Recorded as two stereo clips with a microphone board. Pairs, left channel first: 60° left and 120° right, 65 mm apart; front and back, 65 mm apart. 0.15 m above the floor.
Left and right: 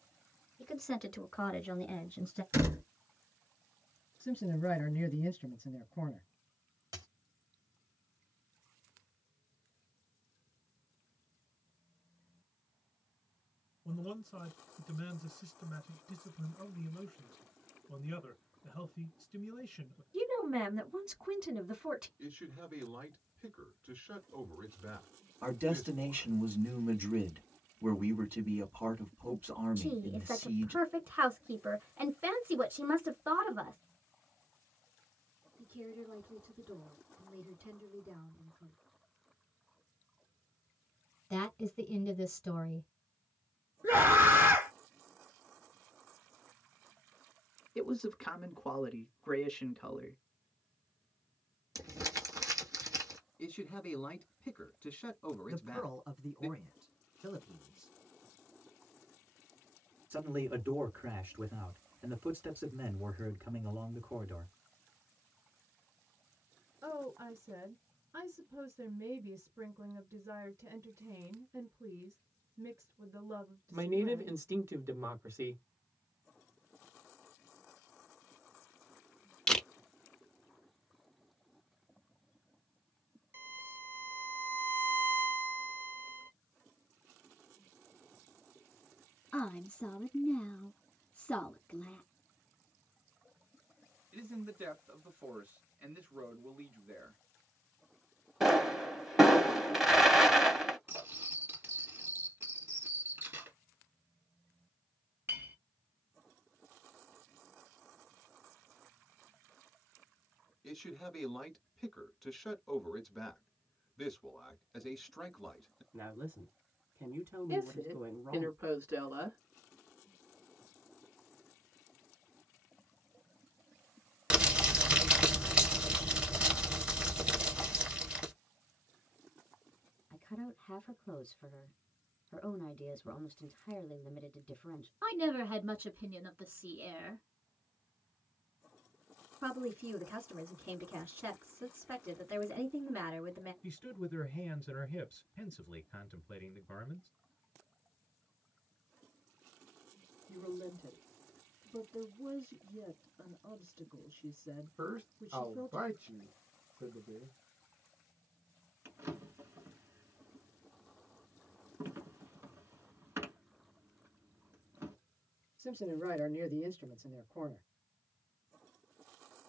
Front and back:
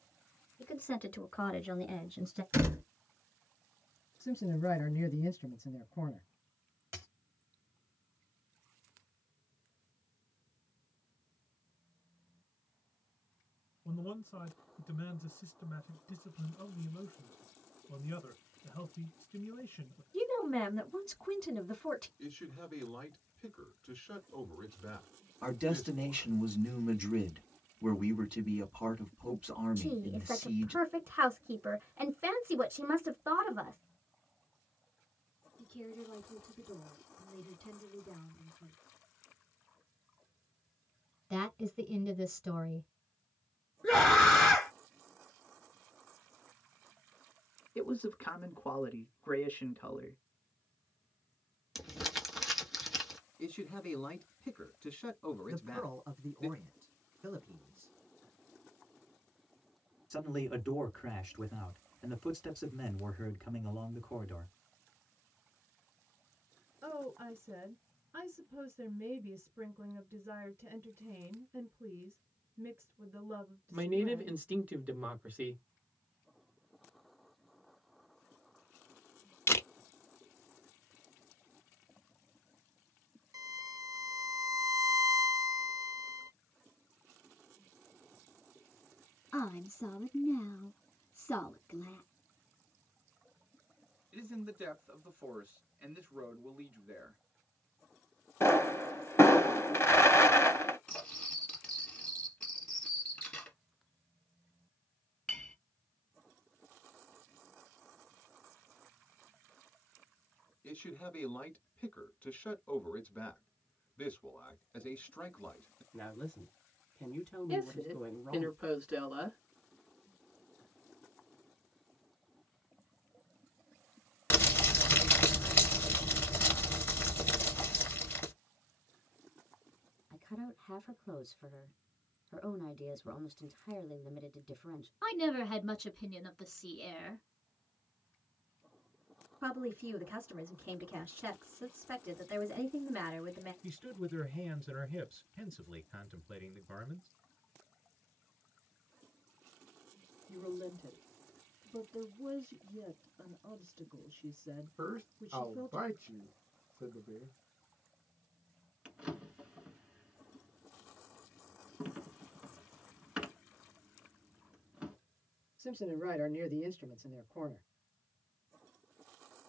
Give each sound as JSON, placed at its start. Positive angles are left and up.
{"t": 0.6, "sound": "a woman speaking", "azimuth_deg": -25, "distance_m": 1.4}
{"t": 2.5, "sound": "a door slam", "azimuth_deg": -145, "distance_m": 1.5}
{"t": 4.2, "sound": "a man speaking", "azimuth_deg": 0, "distance_m": 1.6}
{"t": 6.9, "sound": "a dropped coin", "azimuth_deg": -135, "distance_m": 1.6}
{"t": 13.8, "sound": "a man speaking", "azimuth_deg": -25, "distance_m": 1.6}
{"t": 20.1, "sound": "a woman speaking", "azimuth_deg": -75, "distance_m": 1.3}
{"t": 22.2, "sound": "a man speaking", "azimuth_deg": -75, "distance_m": 2.0}
{"t": 25.4, "sound": "a man speaking", "azimuth_deg": -120, "distance_m": 1.8}
{"t": 29.8, "sound": "a woman speaking", "azimuth_deg": -155, "distance_m": 1.3}
{"t": 35.6, "sound": "a woman speaking", "azimuth_deg": -75, "distance_m": 2.0}
{"t": 41.3, "sound": "a woman speaking", "azimuth_deg": 135, "distance_m": 1.3}
{"t": 43.8, "sound": "a scream", "azimuth_deg": -80, "distance_m": 2.0}
{"t": 47.8, "sound": "a man speaking", "azimuth_deg": -10, "distance_m": 1.1}
{"t": 51.8, "sound": "crumpling", "azimuth_deg": -95, "distance_m": 1.2}
{"t": 53.4, "sound": "a man speaking", "azimuth_deg": 50, "distance_m": 1.3}
{"t": 55.5, "sound": "a man speaking", "azimuth_deg": 170, "distance_m": 1.3}
{"t": 60.1, "sound": "a man speaking", "azimuth_deg": -85, "distance_m": 1.9}
{"t": 66.8, "sound": "a woman speaking", "azimuth_deg": -145, "distance_m": 1.9}
{"t": 73.7, "sound": "a man speaking", "azimuth_deg": -125, "distance_m": 1.5}
{"t": 79.5, "sound": "a camera shutter", "azimuth_deg": -15, "distance_m": 0.8}
{"t": 83.3, "sound": "a violin", "azimuth_deg": -170, "distance_m": 0.8}
{"t": 89.3, "sound": "a woman speaking", "azimuth_deg": 20, "distance_m": 1.5}
{"t": 94.1, "sound": "a man speaking", "azimuth_deg": -140, "distance_m": 1.7}
{"t": 98.4, "sound": "a pop", "azimuth_deg": -40, "distance_m": 1.4}
{"t": 100.9, "sound": "cutlery clinking", "azimuth_deg": -75, "distance_m": 1.6}
{"t": 105.3, "sound": "a clink", "azimuth_deg": -80, "distance_m": 2.0}
{"t": 110.6, "sound": "a man speaking", "azimuth_deg": -25, "distance_m": 1.1}
{"t": 115.9, "sound": "a woman speaking", "azimuth_deg": -75, "distance_m": 2.0}
{"t": 117.5, "sound": "a woman speaking", "azimuth_deg": -115, "distance_m": 1.6}
{"t": 124.3, "sound": "crumpling", "azimuth_deg": -55, "distance_m": 1.4}
{"t": 130.1, "sound": "a woman speaking", "azimuth_deg": 95, "distance_m": 1.5}
{"t": 135.0, "sound": "a woman speaking", "azimuth_deg": -80, "distance_m": 1.4}
{"t": 139.4, "sound": "a woman speaking", "azimuth_deg": -145, "distance_m": 2.0}
{"t": 143.6, "sound": "a man speaking", "azimuth_deg": 115, "distance_m": 1.2}
{"t": 150.3, "sound": "a woman speaking", "azimuth_deg": -145, "distance_m": 1.7}
{"t": 154.8, "sound": "a man speaking", "azimuth_deg": -150, "distance_m": 1.5}
{"t": 158.8, "sound": "a drawer", "azimuth_deg": -110, "distance_m": 1.2}
{"t": 165.6, "sound": "a man speaking", "azimuth_deg": -135, "distance_m": 1.7}